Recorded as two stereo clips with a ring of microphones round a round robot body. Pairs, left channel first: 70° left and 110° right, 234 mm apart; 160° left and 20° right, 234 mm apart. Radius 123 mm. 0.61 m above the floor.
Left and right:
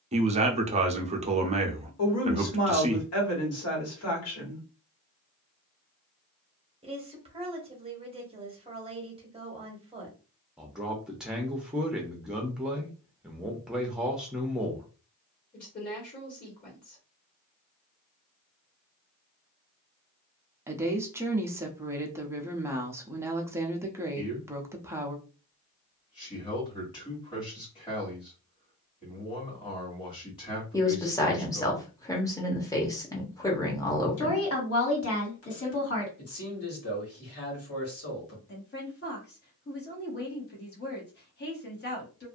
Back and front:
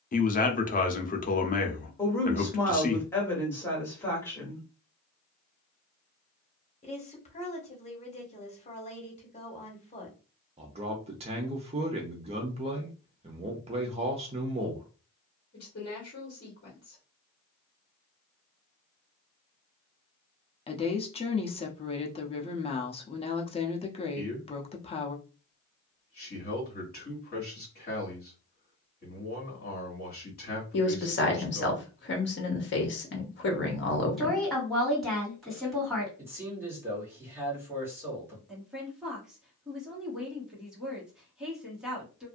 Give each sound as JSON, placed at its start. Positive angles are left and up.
{"t": 0.1, "sound": "a man speaking", "azimuth_deg": -165, "distance_m": 0.7}
{"t": 2.0, "sound": "a woman speaking", "azimuth_deg": 80, "distance_m": 1.6}
{"t": 6.8, "sound": "a woman speaking", "azimuth_deg": -160, "distance_m": 1.1}
{"t": 10.6, "sound": "a man speaking", "azimuth_deg": -30, "distance_m": 0.6}
{"t": 15.5, "sound": "a woman speaking", "azimuth_deg": 120, "distance_m": 1.6}
{"t": 20.7, "sound": "a woman speaking", "azimuth_deg": 180, "distance_m": 0.6}
{"t": 24.1, "sound": "a man speaking", "azimuth_deg": 130, "distance_m": 1.6}
{"t": 30.7, "sound": "a woman speaking", "azimuth_deg": 140, "distance_m": 1.0}
{"t": 34.2, "sound": "a woman speaking", "azimuth_deg": 70, "distance_m": 2.0}
{"t": 36.2, "sound": "a man speaking", "azimuth_deg": 55, "distance_m": 1.6}
{"t": 38.5, "sound": "a woman speaking", "azimuth_deg": 65, "distance_m": 1.3}